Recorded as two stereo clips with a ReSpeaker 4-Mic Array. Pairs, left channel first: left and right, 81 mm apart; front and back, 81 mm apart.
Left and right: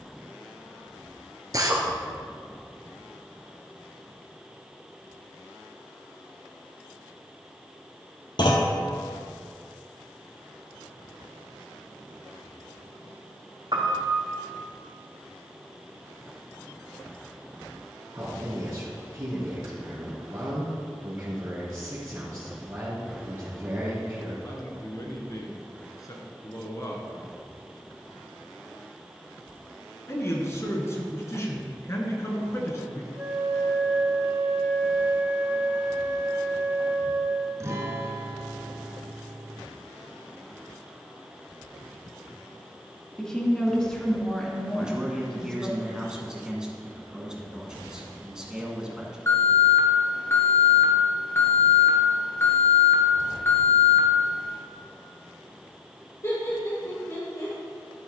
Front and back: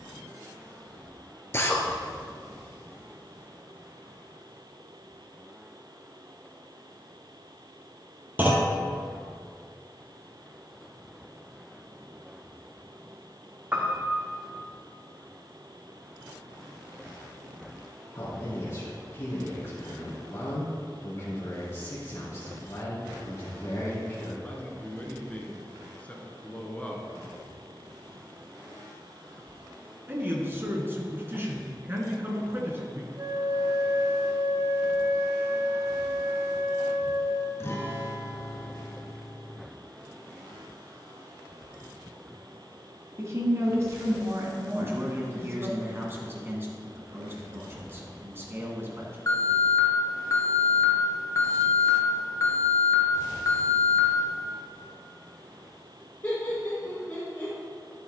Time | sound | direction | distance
1.5 | a drill | 55° right | 1.2 m
8.4 | a clunk | 115° left | 1.5 m
13.7 | a piano | 120° right | 1.8 m
18.1 | a man speaking | 35° right | 2 m
24.4 | a man speaking | 65° left | 1.6 m
30.1 | a man speaking | 130° left | 1.6 m
33.2 | a flute | 145° right | 0.9 m
37.6 | a guitar | 50° right | 0.9 m
43.2 | a woman speaking | 170° left | 2 m
44.7 | a man speaking | 160° right | 1.6 m
49.3 | an alarm | 35° left | 1.8 m
56.2 | laughter | 60° left | 2 m